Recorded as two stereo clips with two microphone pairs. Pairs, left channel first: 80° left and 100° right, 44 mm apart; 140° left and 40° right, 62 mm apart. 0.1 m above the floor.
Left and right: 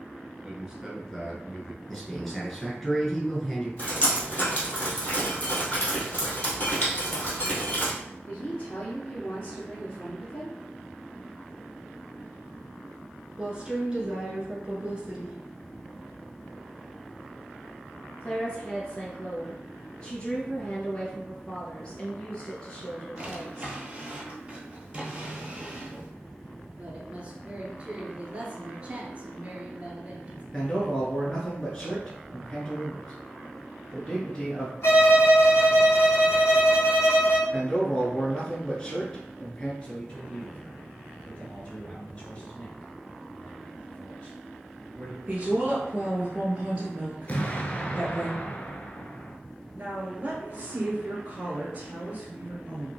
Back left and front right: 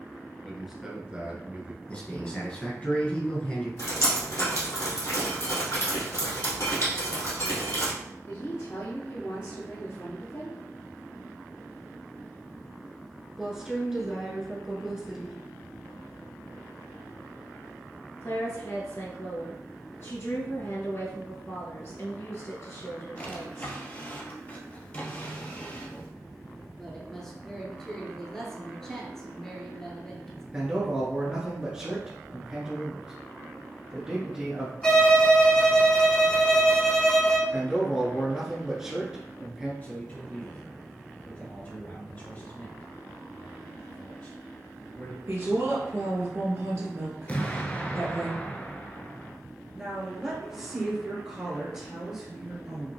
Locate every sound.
0.4 s a man speaking: 145° right, 1.2 m; by 1.8 s 5° right, 1.4 m
1.9 s a man speaking: 155° left, 1.2 m
3.8 s dripping: 120° left, 2 m
8.3 s a woman speaking: 120° left, 1.9 m
13.4 s a woman speaking: 110° right, 1.1 m
18.2 s a woman speaking: 135° left, 1.5 m
23.2 s a drawer: 160° right, 1.1 m
26.7 s a woman speaking: 145° right, 1.4 m
30.5 s a man speaking: 15° left, 1.2 m
34.8 s a violin: 60° left, 1.0 m
37.5 s a man speaking: 35° left, 1.2 m
39.8 s a man speaking: 120° left, 2.0 m
45.3 s a woman speaking: 55° right, 1.6 m
47.3 s an explosion: 95° left, 0.6 m
49.8 s a woman speaking: 120° right, 1.6 m